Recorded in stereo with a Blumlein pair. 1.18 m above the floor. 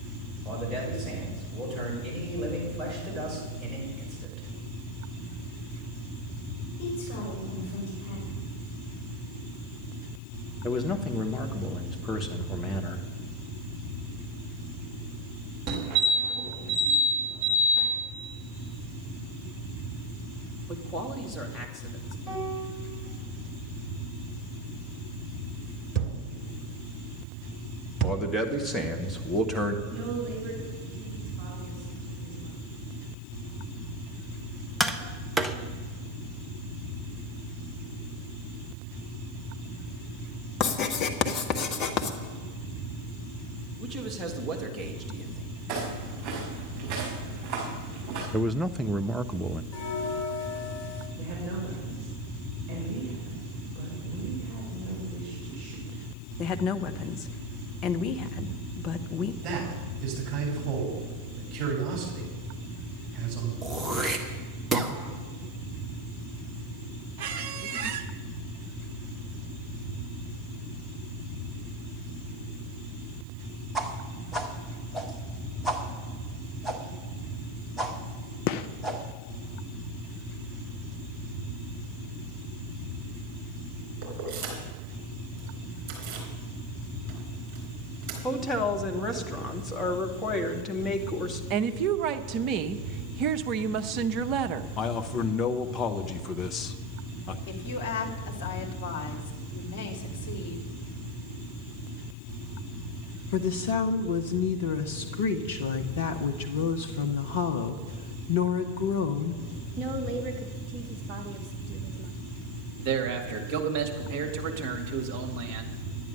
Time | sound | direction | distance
0.5 | a man speaking | 5° right | 6 m
6.8 | a woman speaking | 40° left | 6.5 m
10.6 | a man speaking | 15° left | 1.7 m
15.7 | a fire alarm | 25° right | 3.5 m
20.7 | a man speaking | 5° left | 2.5 m
22.3 | a piano | straight ahead | 5 m
25.9 | a thud | 25° right | 1.6 m
28.0 | a man speaking | 5° left | 1.6 m
29.9 | a woman speaking | 35° right | 6 m
34.8 | tapping | 5° right | 0.9 m
40.6 | writing | 30° left | 1.2 m
43.8 | a man speaking | 20° right | 1.9 m
45.7 | footsteps | 35° right | 6 m
48.3 | a man speaking | 10° right | 0.5 m
49.7 | a bell | 40° left | 2.5 m
51.2 | a woman speaking | 15° right | 4 m
56.4 | a woman speaking | 30° left | 0.9 m
59.4 | a man speaking | 30° right | 7.5 m
63.6 | throat clearing | 10° right | 1.5 m
67.2 | a squeak | 50° right | 0.9 m
73.8 | a whoosh | straight ahead | 1.5 m
78.5 | a gunshot | 45° left | 0.6 m
84.0 | keys jangling | 45° right | 4 m
88.2 | a woman speaking | 15° left | 1.6 m
91.5 | a woman speaking | 40° right | 0.8 m
94.8 | a man speaking | 30° left | 1.0 m
97.5 | a woman speaking | 50° left | 2.5 m
103.3 | a woman speaking | 55° left | 0.8 m
109.8 | a woman speaking | 30° right | 1.2 m
112.8 | a man speaking | 40° right | 2 m